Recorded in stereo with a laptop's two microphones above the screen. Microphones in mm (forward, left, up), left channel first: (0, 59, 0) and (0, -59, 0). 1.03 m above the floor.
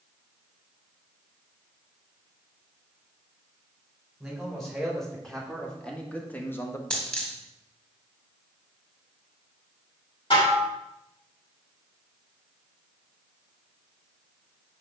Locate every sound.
4.2 s a man speaking: centre (ahead or behind), 4.5 m; by 6.8 s 25° left (ahead or behind), 1.2 m
6.9 s a dropped coin: 10° left (ahead or behind), 1.5 m
10.3 s dishes clattering: 50° left (ahead or behind), 2 m